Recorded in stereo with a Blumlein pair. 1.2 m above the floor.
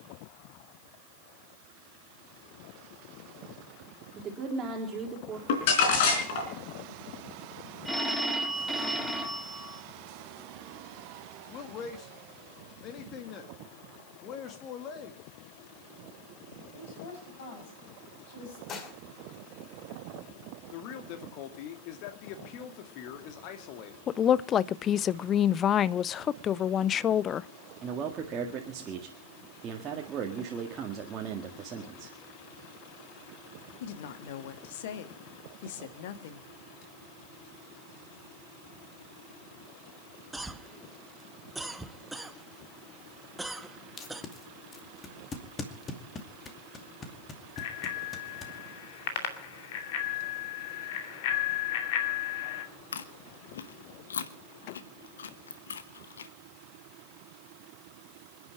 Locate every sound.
4.2 s a woman speaking: 25° right, 4 m
5.5 s crumpling: 50° left, 4 m
7.8 s a phone ringing: 5° left, 2.0 m
11.5 s a man speaking: 35° left, 2.5 m
16.7 s a woman speaking: 55° left, 8.5 m
18.7 s dishes clattering: 30° left, 2.5 m
20.7 s a man speaking: 45° left, 2.5 m
24.1 s a woman speaking: 25° left, 0.6 m
27.8 s a man speaking: 25° right, 2.0 m
33.8 s a woman speaking: 50° left, 1.7 m
40.3 s a cough: 5° right, 1.4 m
44.0 s tape being pulled: 20° left, 2.5 m
47.6 s a bicycle bell: 50° left, 2.5 m
52.9 s chewing: 65° left, 1.1 m